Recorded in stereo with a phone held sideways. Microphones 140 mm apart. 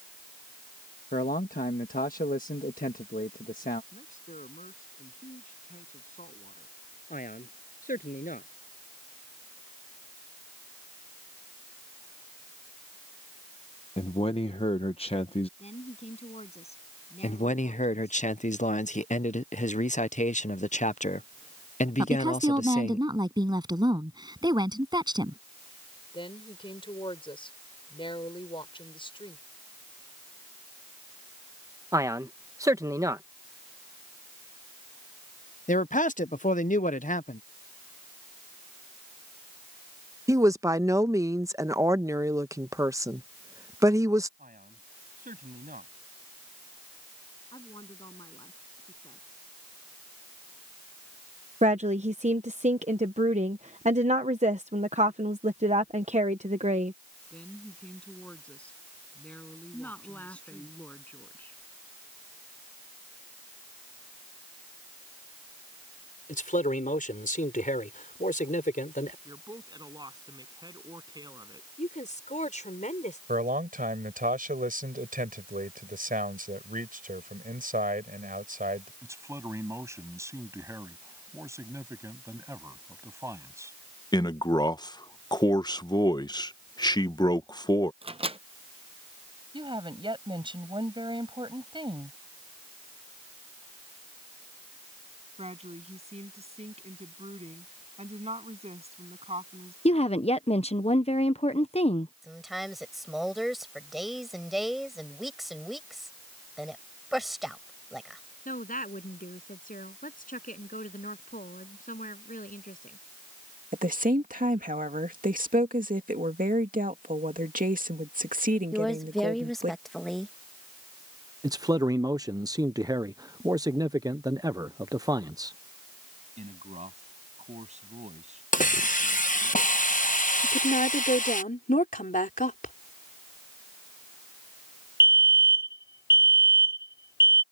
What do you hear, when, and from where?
1.1 s a man speaking: 85° left
3.9 s a man speaking: 65° left (ahead or behind)
7.1 s a man speaking: 75° left (ahead or behind)
14.0 s a man speaking: 45° left (ahead or behind)
15.6 s a woman speaking: 50° left (ahead or behind)
17.2 s a man speaking: 60° left (ahead or behind)
22.0 s a woman speaking: 30° right (ahead or behind)
26.1 s a woman speaking: 35° left (ahead or behind)
31.9 s a man speaking: 25° right (ahead or behind)
35.7 s a man speaking: 65° left (ahead or behind)
40.3 s a woman speaking: 20° right (ahead or behind)
44.4 s a man speaking: 85° right
47.5 s a woman speaking: 35° left (ahead or behind)
51.6 s a woman speaking: 55° right (ahead or behind)
57.3 s a woman speaking: 10° left (ahead or behind)
59.7 s a woman speaking: 10° left (ahead or behind)
66.3 s a man speaking: 70° left (ahead or behind)
69.2 s a woman speaking: 30° right (ahead or behind)
71.8 s a woman speaking: 60° left (ahead or behind)
73.3 s a man speaking: 90° right
79.0 s a man speaking: 20° right (ahead or behind)
84.1 s a man speaking: 30° left (ahead or behind)
88.0 s a microwave: 45° right (ahead or behind)
89.5 s a woman speaking: 35° right (ahead or behind)
95.4 s a woman speaking: 50° right (ahead or behind)
99.8 s a woman speaking: 50° left (ahead or behind)
102.2 s a woman speaking: centre (ahead or behind)
108.5 s a woman speaking: 75° left (ahead or behind)
113.7 s a woman speaking: 80° right
118.7 s a woman speaking: centre (ahead or behind)
121.4 s a man speaking: 25° right (ahead or behind)
126.4 s a man speaking: 55° right (ahead or behind)
128.5 s a hiss: 70° left (ahead or behind)
130.4 s a woman speaking: 75° left (ahead or behind)
135.0 s a fire alarm: 30° left (ahead or behind)